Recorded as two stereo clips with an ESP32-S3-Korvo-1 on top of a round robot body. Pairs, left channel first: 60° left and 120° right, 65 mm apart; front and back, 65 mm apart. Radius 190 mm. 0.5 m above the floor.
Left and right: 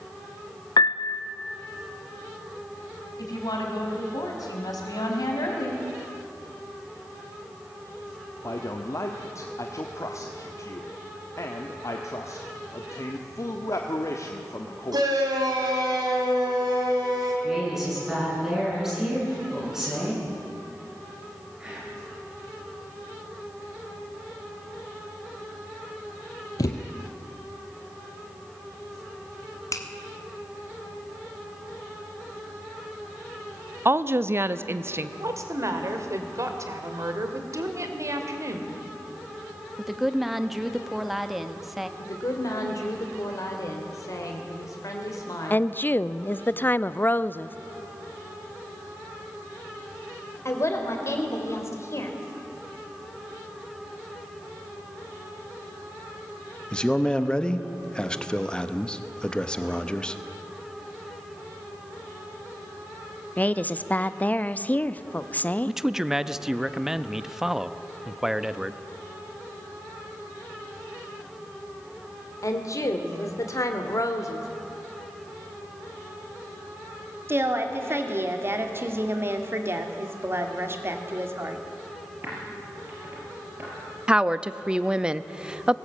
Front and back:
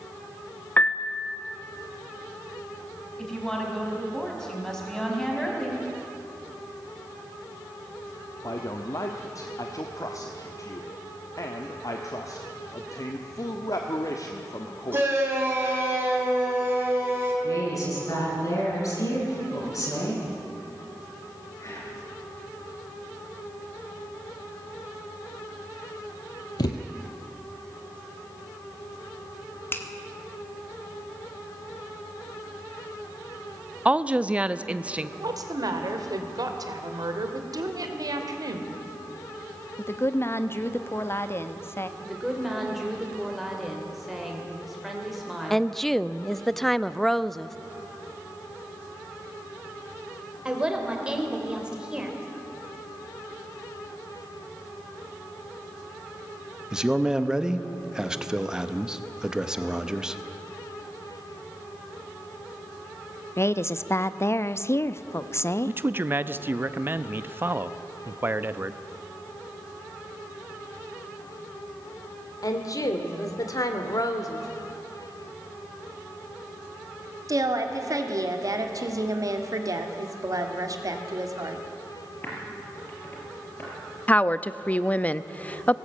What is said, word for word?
If you want to go to the boards, you must be on hand early. If I don't like it, I shall prosecute you. And, I trust, obtain full reparation from the court. It's as bad there as here, folks say. All Josiana's instinct. What's the matter if they've got to have a murder with doing it in the afternoon? The good man drew the poor lad in, saying, The good man drew the poor lad in, saying, with his friendly smile, And June is the time of roses. I wouldn't want anybody else in here. Is your man ready? Asked Phil Adams, addressing Rogers. Raid is as bad there as here, folks say. Which would your majesty recommend me to follow? Inquired Edward. And June is the time of roses. Still, at this idea, that of choosing a man for death, his blood rushed back to his heart. Power to free women. A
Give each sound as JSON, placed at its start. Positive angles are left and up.
{"t": 0.8, "sound": "a piano", "azimuth_deg": 70, "distance_m": 0.7}
{"t": 3.2, "sound": "a woman speaking", "azimuth_deg": 80, "distance_m": 4.0}
{"t": 8.4, "sound": "a man speaking", "azimuth_deg": 25, "distance_m": 1.4}
{"t": 14.9, "sound": "a shout", "azimuth_deg": -125, "distance_m": 5.5}
{"t": 17.4, "sound": "a woman speaking", "azimuth_deg": -35, "distance_m": 8.0}
{"t": 21.6, "sound": "whispering", "azimuth_deg": -45, "distance_m": 9.5}
{"t": 26.6, "sound": "a thud", "azimuth_deg": 25, "distance_m": 1.2}
{"t": 29.7, "sound": "a finger snap", "azimuth_deg": 45, "distance_m": 1.8}
{"t": 33.9, "sound": "a woman speaking", "azimuth_deg": -120, "distance_m": 0.9}
{"t": 35.2, "sound": "a woman speaking", "azimuth_deg": -160, "distance_m": 2.5}
{"t": 39.8, "sound": "a woman speaking", "azimuth_deg": -35, "distance_m": 1.2}
{"t": 42.0, "sound": "a woman speaking", "azimuth_deg": 90, "distance_m": 2.0}
{"t": 45.5, "sound": "a woman speaking", "azimuth_deg": 85, "distance_m": 0.7}
{"t": 50.5, "sound": "a woman speaking", "azimuth_deg": 105, "distance_m": 3.0}
{"t": 56.7, "sound": "a man speaking", "azimuth_deg": 115, "distance_m": 1.3}
{"t": 63.4, "sound": "a woman speaking", "azimuth_deg": 5, "distance_m": 0.8}
{"t": 65.7, "sound": "a man speaking", "azimuth_deg": 160, "distance_m": 0.8}
{"t": 72.4, "sound": "a woman speaking", "azimuth_deg": 25, "distance_m": 2.0}
{"t": 77.3, "sound": "a woman speaking", "azimuth_deg": -165, "distance_m": 2.5}
{"t": 82.2, "sound": "typing on a keyboard", "azimuth_deg": -60, "distance_m": 5.5}
{"t": 84.1, "sound": "a woman speaking", "azimuth_deg": -55, "distance_m": 0.7}